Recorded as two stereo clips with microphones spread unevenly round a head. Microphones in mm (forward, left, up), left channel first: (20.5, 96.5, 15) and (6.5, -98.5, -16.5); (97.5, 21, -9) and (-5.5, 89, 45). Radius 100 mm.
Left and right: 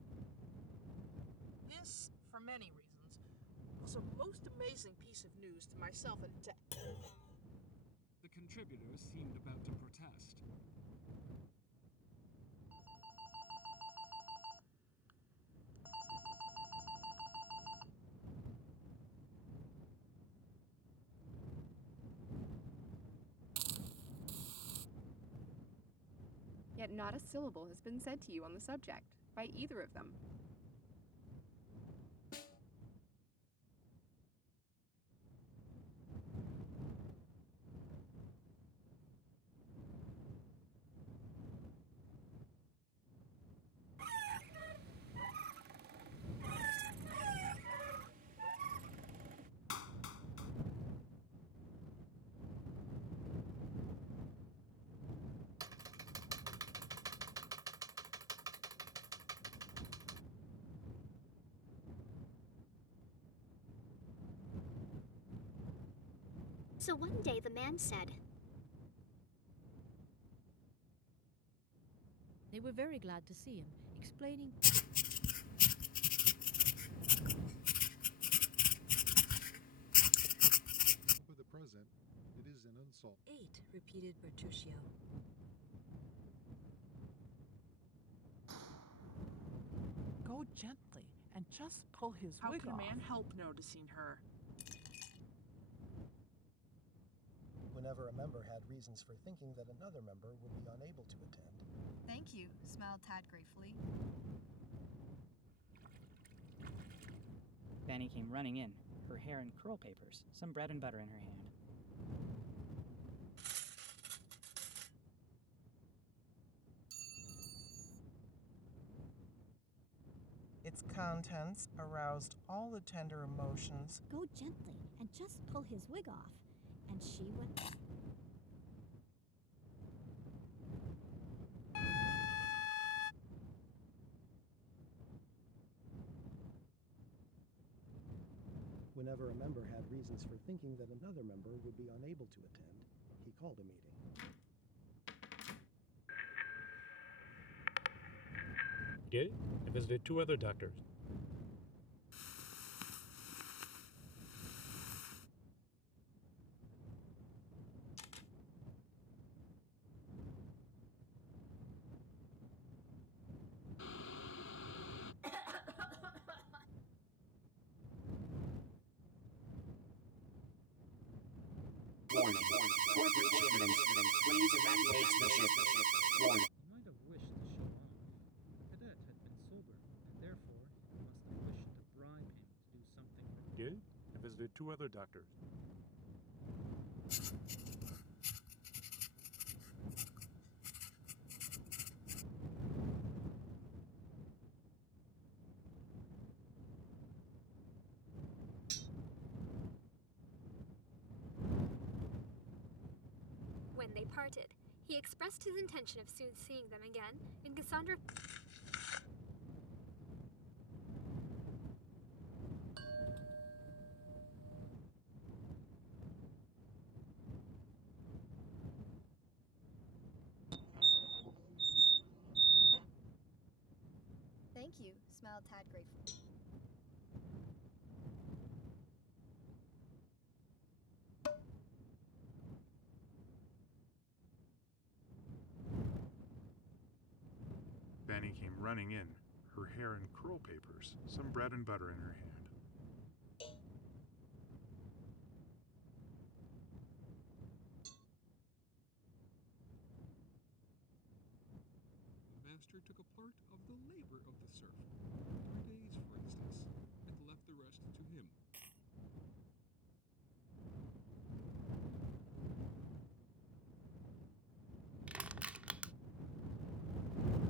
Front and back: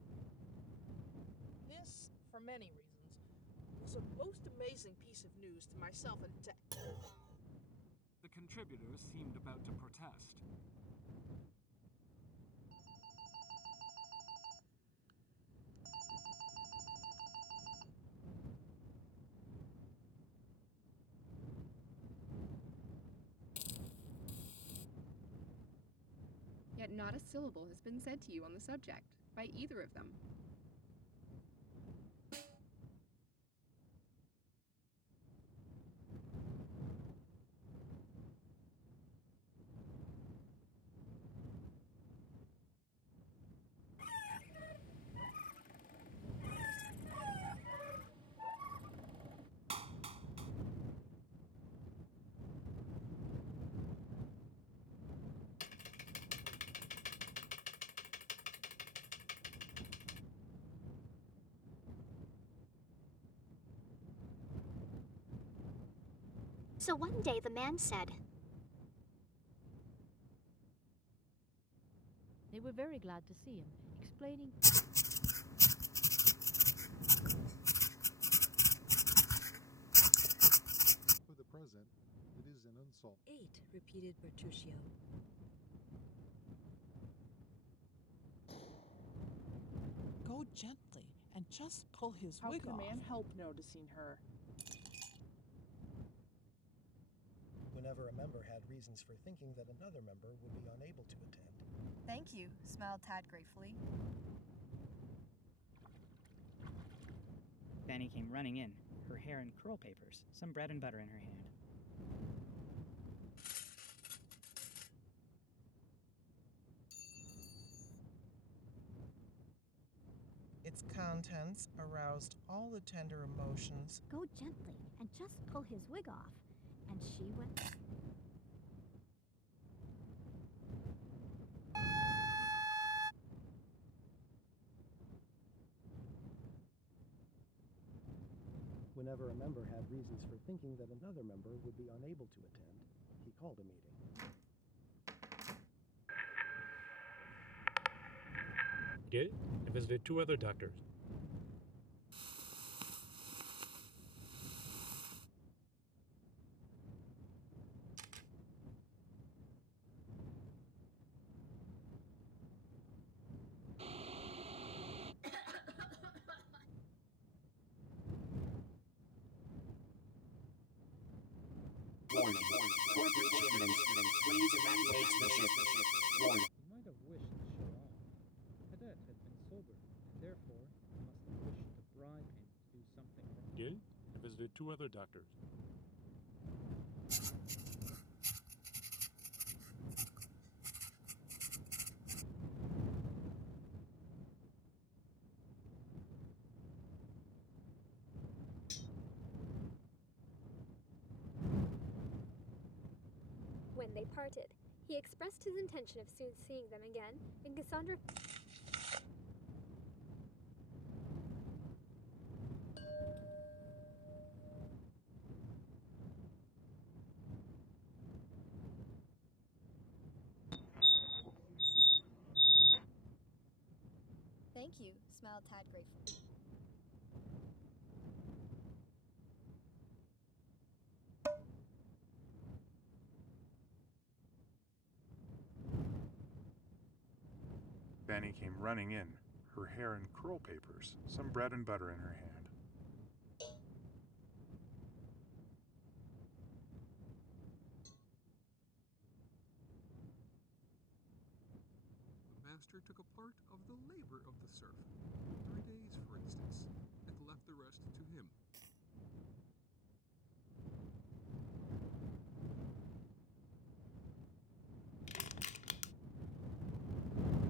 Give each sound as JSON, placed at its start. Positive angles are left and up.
{"t": 1.7, "sound": "a woman speaking", "azimuth_deg": -100}
{"t": 6.7, "sound": "a clunk", "azimuth_deg": 125}
{"t": 8.2, "sound": "a man speaking", "azimuth_deg": 45}
{"t": 12.7, "sound": "a phone ringing", "azimuth_deg": -175}
{"t": 23.6, "sound": "a hiss", "azimuth_deg": -90}
{"t": 26.8, "sound": "a woman speaking", "azimuth_deg": -175}
{"t": 32.3, "sound": "a snare drum", "azimuth_deg": 140}
{"t": 44.0, "sound": "a squeak", "azimuth_deg": -75}
{"t": 47.1, "sound": "a squeak", "azimuth_deg": -145}
{"t": 49.7, "sound": "a clap", "azimuth_deg": 115}
{"t": 55.6, "sound": "typing on a keyboard", "azimuth_deg": -20}
{"t": 66.8, "sound": "a woman speaking", "azimuth_deg": 50}
{"t": 72.5, "sound": "a woman speaking", "azimuth_deg": -115}
{"t": 74.6, "sound": "writing", "azimuth_deg": 40}
{"t": 81.3, "sound": "a man speaking", "azimuth_deg": -75}
{"t": 83.3, "sound": "a woman speaking", "azimuth_deg": -60}
{"t": 88.5, "sound": "a gunshot", "azimuth_deg": -95}
{"t": 90.2, "sound": "a woman speaking", "azimuth_deg": -15}
{"t": 92.4, "sound": "a woman speaking", "azimuth_deg": -95}
{"t": 94.6, "sound": "a clink", "azimuth_deg": 105}
{"t": 97.7, "sound": "a man speaking", "azimuth_deg": -25}
{"t": 102.1, "sound": "a woman speaking", "azimuth_deg": 80}
{"t": 105.5, "sound": "a splash", "azimuth_deg": -140}
{"t": 107.9, "sound": "a man speaking", "azimuth_deg": -35}
{"t": 113.4, "sound": "cutlery clinking", "azimuth_deg": -55}
{"t": 116.9, "sound": "a clink", "azimuth_deg": -75}
{"t": 120.6, "sound": "a woman speaking", "azimuth_deg": 165}
{"t": 124.1, "sound": "a woman speaking", "azimuth_deg": -75}
{"t": 127.6, "sound": "crushing", "azimuth_deg": 150}
{"t": 131.8, "sound": "a flute", "azimuth_deg": 70}
{"t": 138.9, "sound": "a man speaking", "azimuth_deg": -90}
{"t": 144.2, "sound": "a cupboard door", "azimuth_deg": 95}
{"t": 146.1, "sound": "a bicycle bell", "azimuth_deg": 55}
{"t": 149.1, "sound": "a man speaking", "azimuth_deg": 140}
{"t": 152.1, "sound": "a whoosh", "azimuth_deg": 110}
{"t": 158.0, "sound": "a camera shutter", "azimuth_deg": 150}
{"t": 163.8, "sound": "boiling", "azimuth_deg": 115}
{"t": 165.2, "sound": "a cough", "azimuth_deg": -175}
{"t": 172.1, "sound": "an alarm", "azimuth_deg": -45}
{"t": 176.6, "sound": "a man speaking", "azimuth_deg": -120}
{"t": 183.5, "sound": "a man speaking", "azimuth_deg": -30}
{"t": 187.1, "sound": "writing", "azimuth_deg": 85}
{"t": 198.7, "sound": "cutlery clinking", "azimuth_deg": -85}
{"t": 203.8, "sound": "a woman speaking", "azimuth_deg": -105}
{"t": 208.1, "sound": "tearing paper", "azimuth_deg": 110}
{"t": 212.8, "sound": "a chime", "azimuth_deg": -85}
{"t": 220.5, "sound": "a fire alarm", "azimuth_deg": -65}
{"t": 224.6, "sound": "a woman speaking", "azimuth_deg": 15}
{"t": 226.1, "sound": "a cowbell", "azimuth_deg": 125}
{"t": 231.2, "sound": "dishes clattering", "azimuth_deg": 85}
{"t": 238.1, "sound": "a man speaking", "azimuth_deg": 75}
{"t": 243.4, "sound": "a cowbell", "azimuth_deg": 25}
{"t": 247.8, "sound": "a cowbell", "azimuth_deg": -110}
{"t": 252.3, "sound": "a man speaking", "azimuth_deg": 35}
{"t": 258.5, "sound": "a dropped coin", "azimuth_deg": 180}
{"t": 265.1, "sound": "crushing", "azimuth_deg": 0}